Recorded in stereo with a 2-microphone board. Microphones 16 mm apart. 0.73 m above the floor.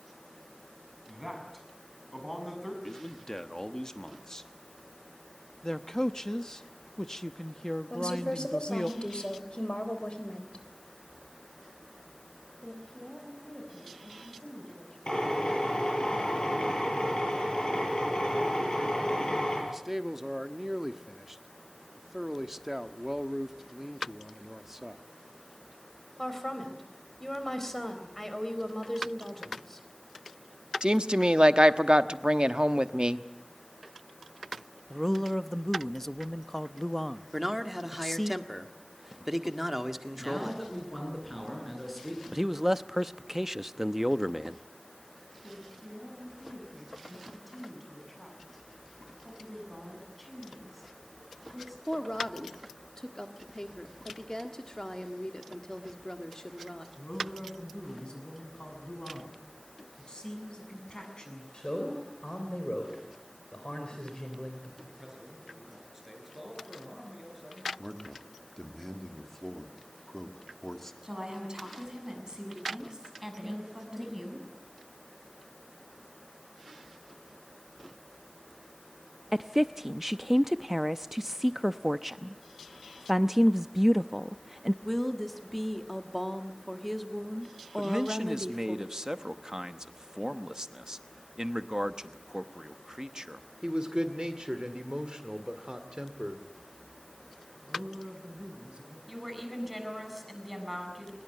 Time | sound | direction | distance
1.1 | a man speaking | centre (ahead or behind) | 7 m
2.8 | a man speaking | 40° left (ahead or behind) | 1.5 m
5.6 | a man speaking | 45° left (ahead or behind) | 0.8 m
7.9 | a woman speaking | 70° left (ahead or behind) | 3.5 m
12.6 | a woman speaking | 80° left | 4.5 m
15.1 | a drill | 60° left (ahead or behind) | 9 m
19.7 | a man speaking | 25° right (ahead or behind) | 1.2 m
26.2 | a woman speaking | 30° left (ahead or behind) | 4 m
30.8 | a woman speaking | 60° right (ahead or behind) | 0.9 m
34.9 | a man speaking | 25° left (ahead or behind) | 0.7 m
37.3 | a man speaking | 15° right (ahead or behind) | 1.6 m
40.2 | a man speaking | centre (ahead or behind) | 8 m
42.3 | a man speaking | 15° right (ahead or behind) | 0.7 m
45.4 | a woman speaking | 5° left (ahead or behind) | 8 m
51.9 | a woman speaking | 40° left (ahead or behind) | 1.4 m
57.0 | a man speaking | 65° left (ahead or behind) | 7 m
61.5 | a man speaking | 60° left (ahead or behind) | 4 m
64.9 | a man speaking | 25° right (ahead or behind) | 9 m
67.8 | a man speaking | 30° left (ahead or behind) | 2.0 m
71.0 | a woman speaking | 50° right (ahead or behind) | 7 m
73.2 | a woman speaking | 15° right (ahead or behind) | 5 m
79.3 | a woman speaking | 20° right (ahead or behind) | 0.5 m
84.8 | a woman speaking | 15° left (ahead or behind) | 1.6 m
87.8 | a man speaking | 35° right (ahead or behind) | 1.0 m
93.6 | a man speaking | 55° right (ahead or behind) | 1.8 m
97.6 | a man speaking | 80° right | 6.5 m
99.1 | a woman speaking | 5° right (ahead or behind) | 7 m